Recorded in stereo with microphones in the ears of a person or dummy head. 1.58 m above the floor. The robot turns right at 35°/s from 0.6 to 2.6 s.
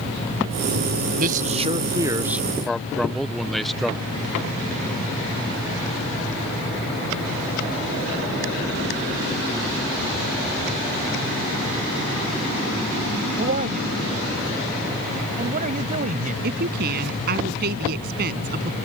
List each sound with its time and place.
1.2 s a man speaking: 50° right; by 3.9 s straight ahead
13.4 s a man speaking: 45° right (ahead or behind)
16.4 s a woman speaking: 55° right (ahead or behind)